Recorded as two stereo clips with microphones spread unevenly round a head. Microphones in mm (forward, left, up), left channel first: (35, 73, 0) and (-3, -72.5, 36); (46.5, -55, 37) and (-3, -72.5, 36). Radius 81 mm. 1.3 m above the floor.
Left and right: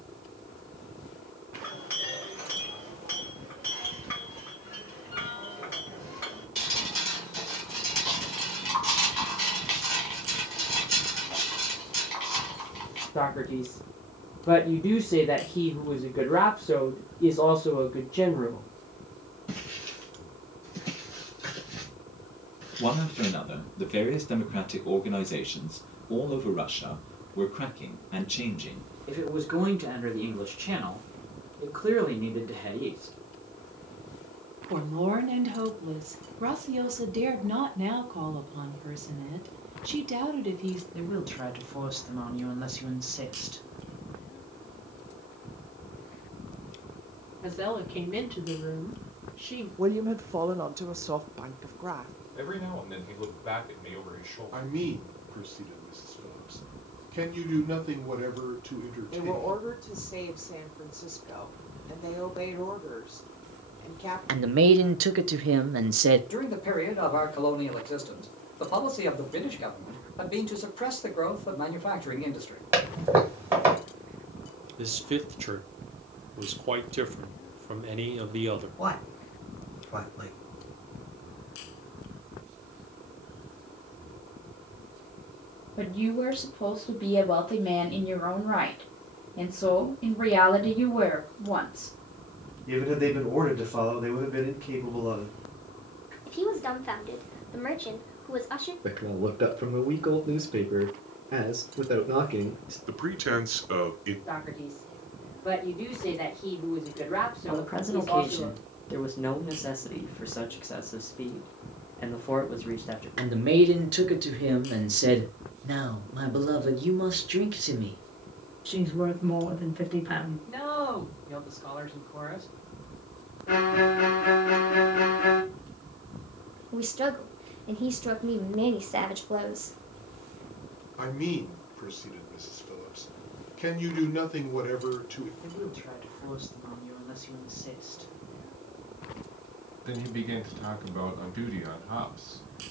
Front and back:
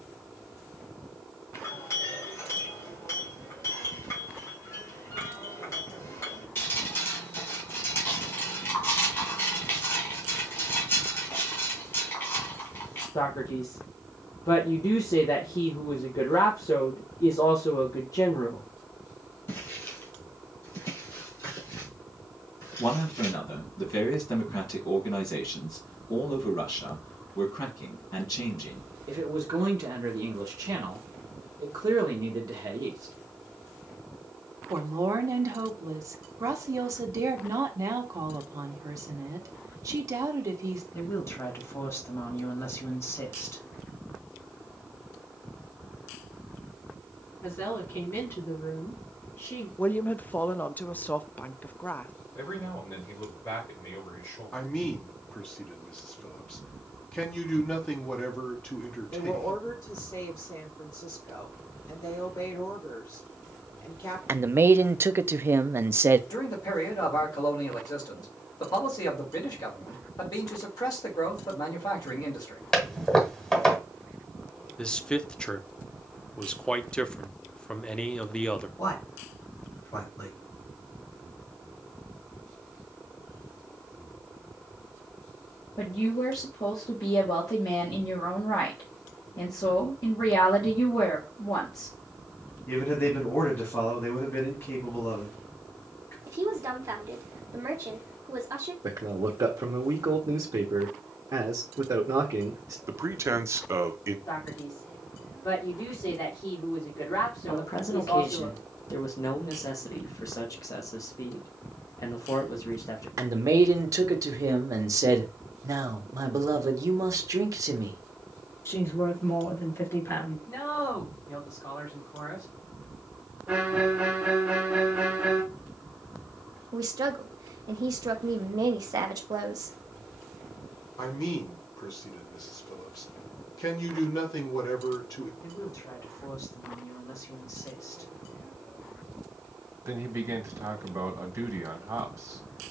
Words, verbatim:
Socrates. But you do say that he who is a good rhapsode is also a good general. One after another, the various democratic organizations all over Russia were cracking and changing. If it was going to enter the English Channel, it clearly needed to head east. Forlorn and hopeless, Graciosa dared not now call upon Percinet. She doubted if he's... They will try to force them on you unless you insist. As Ella came into the room, she... William had fallen onto a soft bank of grass. Every now and then he looked back at me over his shoulder. I mean, proceeded Missus Phillips, can you do nothing whatever to entertain? They were ordered to save San Francisco, and they obeyed orders. And Captain... And the maiden took it to him and said, During the period of our colonial existence, the policy of the British government had been to suppress the growth of manufacturing industry. This fifth trip was quite different from any of the other. What? Flatly. But you were supposed to be a wealthy man in your own right, and so, in reality, you were, once. Even had they been ordered to follow, they would have been incapable of it. If he was dumbfounded, the merchant, who was ushered... Beckwith looked up from a week-old newspaper, as, without knocking... The pretense of... It Socrates. But you do say that he who is a good rhapsode... On the present occasion, a... there was no necessity for such excessive speed, and the fort was reached after... And the maiden took it to him and said, Now, my beloved, you must drink to me. She's worth more than fifty pounds. No! yelled the scholars in chorus. We struggled, and he struck me many savage blows. I mean, proceeded Missus Phillips, can you do nothing whatever to... They will try to force them on you unless you insist. Then he began to talk about a duty on house.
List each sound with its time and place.
1.5 s a clink: straight ahead, 3.5 m
6.5 s dripping: 15° right, 2.5 m
13.2 s a man speaking: 5° left, 0.8 m
19.5 s footsteps: 15° right, 2.5 m; by 23.3 s 15° left, 3.5 m
22.8 s a man speaking: 30° left, 2 m
29.1 s a man speaking: straight behind, 1.0 m
34.7 s a woman speaking: 160° right, 1.1 m
40.9 s a woman speaking: 15° right, 2.5 m
47.4 s a woman speaking: 15° right, 3 m
49.8 s a woman speaking: 35° right, 0.5 m
52.3 s a man speaking: 10° left, 4 m
54.5 s a man speaking: 45° right, 0.8 m
59.1 s a woman speaking: 20° left, 3.5 m
64.3 s a man speaking: 110° right, 0.5 m
66.3 s a man speaking: 15° left, 2 m
72.7 s a toilet flushing: 45° right, 1.4 m
74.8 s a man speaking: 55° right, 0.7 m
78.8 s a man speaking: 10° left, 3 m
85.8 s a woman speaking: 20° left, 1.3 m
92.7 s a man speaking: 20° right, 2 m
96.3 s a woman speaking: 155° left, 1.2 m
98.8 s a man speaking: 160° right, 1.1 m
102.9 s a man speaking: 120° right, 0.8 m
104.3 s a man speaking: 5° left, 3 m
107.5 s a man speaking: straight ahead, 1.2 m
113.2 s a man speaking: 135° right, 1.1 m
118.7 s a woman speaking: 15° right, 3 m
120.5 s a man speaking: 5° left, 3 m
123.5 s a violin: 120° left, 0.7 m
126.7 s a woman speaking: 160° right, 0.8 m
131.0 s a man speaking: 35° left, 1.5 m
135.4 s a woman speaking: 5° right, 2 m
139.8 s a man speaking: 140° right, 1.5 m